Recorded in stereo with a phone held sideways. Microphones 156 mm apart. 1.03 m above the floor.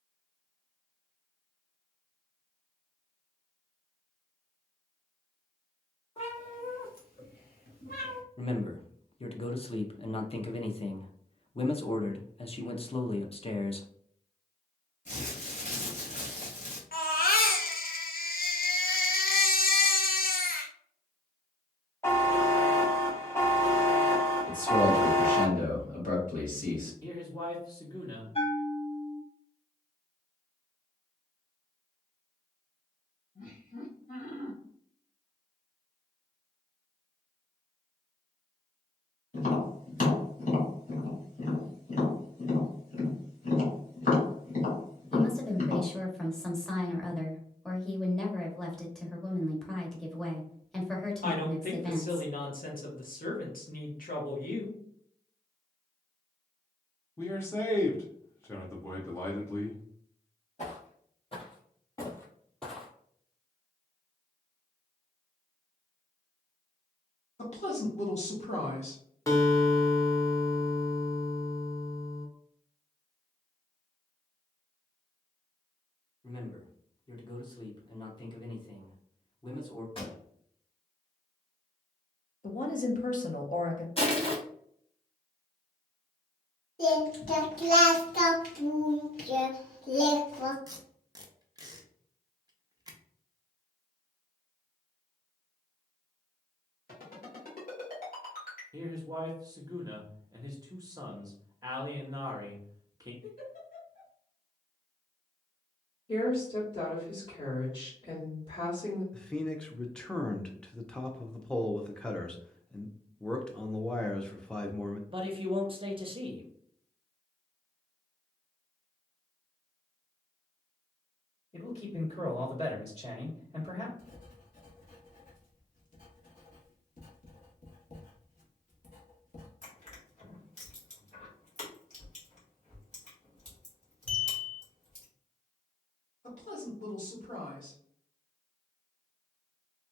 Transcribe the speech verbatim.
Remember, you're to go to sleep and not think of anything, Wemyss ordered as she went slowly upstairs. It swelled to a crescendo, abruptly ceased. Hear his wife, Suguna. Sure from some sign or other, or he would never have left it to her womanly pride to give way, and for her to I don't think events. The silly nonsense of the servants need trouble you. We are saved, shouted the boy delightedly. A pleasant little surprise. Remember, you're to go to sleep and not think of anything. Wemyss or... The one is impersonal or I can... Here his wife, Suguna, and his two sons, Ali and Nari, came... Pierre stepped out of his carriage and passing... The Phoenix returned to the top of the pole with the cutters and worked on the wires for five more minutes. But if you won't stay to see... It will keep in curl all the better, Miss Channing, and perhaps... A pleasant little surprise.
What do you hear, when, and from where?
6.2 s a cat meowing: 40° left (ahead or behind), 0.9 m; by 8.2 s 70° left (ahead or behind), 1.4 m
8.4 s a man speaking: 40° left (ahead or behind), 0.5 m
15.1 s crumpling: 50° left (ahead or behind), 1.4 m
16.9 s a baby crying: 75° left (ahead or behind), 0.6 m
22.0 s a buzzer: 15° left (ahead or behind), 0.7 m
24.5 s a man speaking: 60° left (ahead or behind), 2.0 m
27.0 s a man speaking: 25° left (ahead or behind), 1.0 m
28.4 s a bell: 40° left (ahead or behind), 0.6 m
33.4 s laughter: 60° left (ahead or behind), 1.3 m
39.3 s tapping: 60° left (ahead or behind), 1.8 m
45.1 s a woman speaking: 5° left (ahead or behind), 1.0 m
51.2 s a woman speaking: 65° left (ahead or behind), 1.1 m
57.2 s a man speaking: 15° left (ahead or behind), 0.7 m
60.6 s footsteps: 50° left (ahead or behind), 1.5 m; by 62.9 s 5° right (ahead or behind), 1.2 m
67.4 s a woman speaking: 45° left (ahead or behind), 0.9 m
69.3 s a guitar: 20° left (ahead or behind), 0.9 m
76.2 s a man speaking: 30° left (ahead or behind), 0.9 m
80.0 s a pop: 35° left (ahead or behind), 1.2 m
82.4 s a woman speaking: 60° left (ahead or behind), 0.8 m
84.0 s crushing: 40° left (ahead or behind), 0.9 m
86.8 s singing: 70° left (ahead or behind), 1.6 m
90.7 s tape being pulled: 25° right (ahead or behind), 0.6 m
96.9 s a ringtone: 70° left (ahead or behind), 1.7 m
98.7 s a man speaking: 25° right (ahead or behind), 0.7 m
103.2 s a giggle: 80° left, 1.9 m
106.1 s a woman speaking: 35° left (ahead or behind), 1.3 m
109.1 s a man speaking: 5° left (ahead or behind), 0.6 m
115.1 s a man speaking: 35° right (ahead or behind), 0.7 m
121.5 s a man speaking: 45° left (ahead or behind), 1.4 m
124.0 s writing: 55° left (ahead or behind), 1.2 m
129.6 s crushing: 50° left (ahead or behind), 1.7 m
134.1 s a clink: 10° left (ahead or behind), 0.8 m
136.2 s a woman speaking: 50° left (ahead or behind), 1.8 m